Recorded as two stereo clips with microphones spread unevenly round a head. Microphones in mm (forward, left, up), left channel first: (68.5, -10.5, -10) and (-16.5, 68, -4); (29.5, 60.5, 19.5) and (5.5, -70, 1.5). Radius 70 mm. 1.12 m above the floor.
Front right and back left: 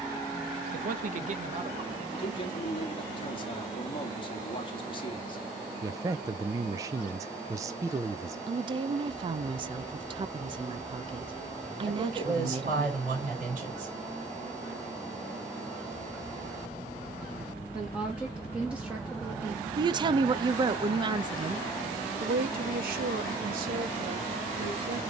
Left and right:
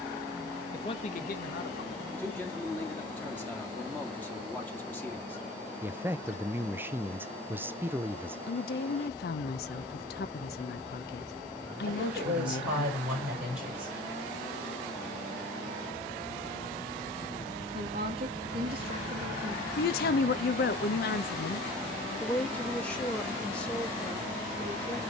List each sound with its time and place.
0.7 s a man speaking: 150° left, 0.7 m; by 2.0 s 95° left, 1.9 m
2.1 s a man speaking: straight ahead, 1.9 m
5.8 s a man speaking: 160° right, 0.6 m
8.5 s a woman speaking: 90° left, 0.7 m
11.8 s a woman speaking: 175° left, 5 m
17.7 s a woman speaking: 140° right, 1.3 m
19.8 s a woman speaking: 85° left, 0.9 m
22.2 s a woman speaking: 160° left, 1.5 m